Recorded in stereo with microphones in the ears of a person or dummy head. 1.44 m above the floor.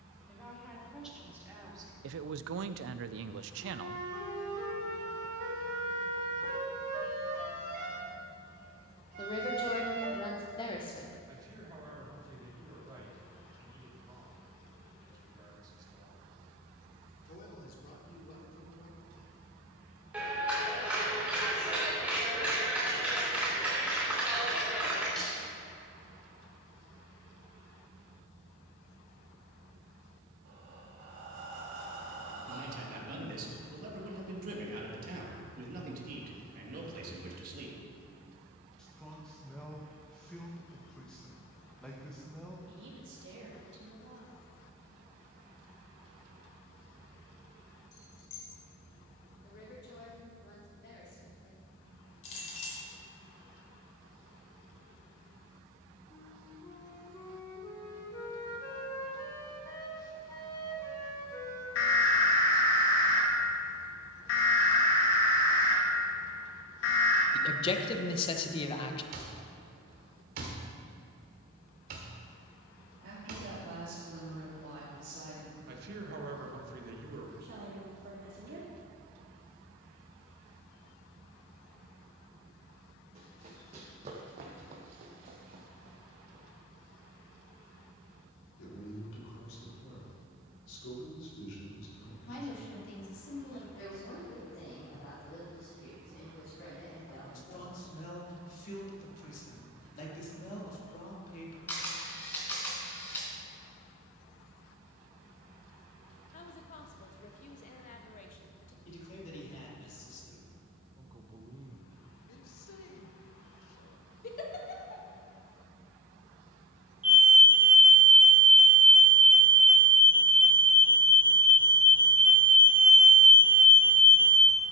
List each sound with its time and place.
0.3 s a woman speaking: 10° left (ahead or behind), 4 m; by 1.9 s 30° right (ahead or behind), 2.5 m
2.0 s a man speaking: 70° right (ahead or behind), 0.5 m
3.6 s a flute: 50° right (ahead or behind), 2.5 m
9.2 s a woman speaking: 25° left (ahead or behind), 1.2 m
11.3 s a man speaking: 25° right (ahead or behind), 3 m
17.2 s a man speaking: 55° left (ahead or behind), 3 m
20.1 s a clap: 5° right (ahead or behind), 3 m
25.2 s a snare drum: centre (ahead or behind), 1.5 m
30.4 s breathing: 70° right (ahead or behind), 3 m
32.5 s a man speaking: 55° right (ahead or behind), 2.5 m
38.8 s a man speaking: 5° left (ahead or behind), 1.2 m
42.7 s a woman speaking: 75° right (ahead or behind), 3 m
47.9 s keys jangling: 80° left, 2.5 m
49.4 s a woman speaking: 50° left (ahead or behind), 2.5 m
52.2 s a clink: 40° left (ahead or behind), 4 m
56.1 s a flute: 20° left (ahead or behind), 2.5 m
61.8 s an alarm: 70° left (ahead or behind), 2 m
67.3 s a man speaking: 30° left (ahead or behind), 1.2 m
69.1 s an alarm clock: 55° right (ahead or behind), 1.7 m
73.0 s a woman speaking: 80° right, 2.5 m
75.7 s a man speaking: 60° right (ahead or behind), 1.7 m
77.4 s a woman speaking: 55° right (ahead or behind), 3 m
83.2 s running footsteps: 35° right (ahead or behind), 4 m; by 86.5 s 20° right (ahead or behind), 2 m
88.6 s a man speaking: 80° left, 4 m
92.2 s a woman speaking: 85° left, 3.5 m
93.7 s a woman speaking: 65° left (ahead or behind), 4 m
97.3 s a man speaking: 50° left (ahead or behind), 3 m
101.7 s a camera shutter: 15° left (ahead or behind), 3 m
106.3 s a woman speaking: 35° left (ahead or behind), 0.9 m
108.8 s a man speaking: 45° left (ahead or behind), 3 m
111.0 s a man speaking: 25° right (ahead or behind), 0.8 m
112.3 s a man speaking: 75° left (ahead or behind), 1.4 m
114.2 s a giggle: 50° left (ahead or behind), 1.6 m
117.0 s a fire alarm: 5° right (ahead or behind), 2.5 m